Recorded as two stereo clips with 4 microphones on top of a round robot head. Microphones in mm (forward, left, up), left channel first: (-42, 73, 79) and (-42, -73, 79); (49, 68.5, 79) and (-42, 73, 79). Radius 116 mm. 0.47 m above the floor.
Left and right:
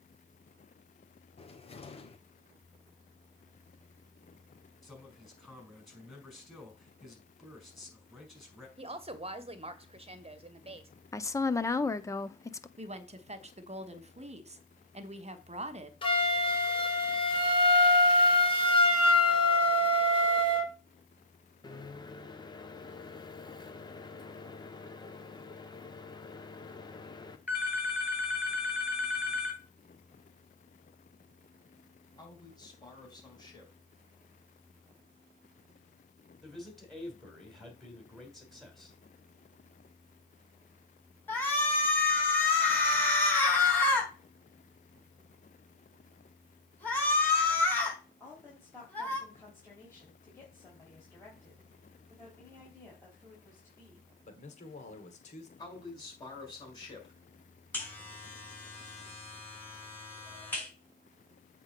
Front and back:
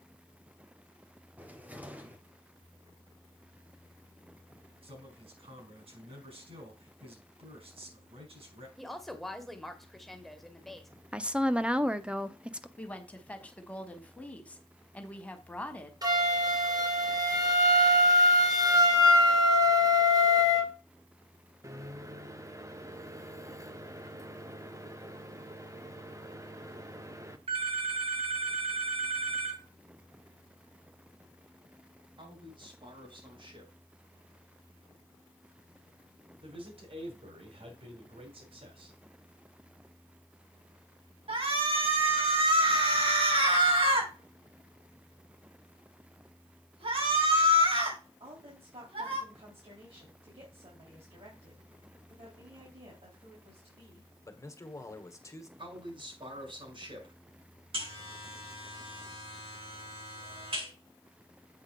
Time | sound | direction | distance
1.4 | a cupboard door | 110° left | 1.6 m
4.8 | a man speaking | straight behind | 4.5 m
8.8 | a woman speaking | 90° right | 1.3 m
11.1 | a woman speaking | 115° left | 0.9 m
12.8 | a woman speaking | 75° right | 1.4 m
16.0 | a flute | 135° left | 2 m
21.6 | a microwave | 140° left | 1.1 m
27.5 | a phone ringing | 170° right | 2.5 m
32.2 | a man speaking | 150° left | 4 m
36.4 | a man speaking | straight behind | 2.5 m
41.3 | a shout | 165° left | 4.5 m
48.2 | a woman speaking | 165° left | 3.5 m
54.2 | a man speaking | 50° left | 2 m
55.6 | a man speaking | 155° left | 6 m
57.7 | a buzzer | 170° left | 5.5 m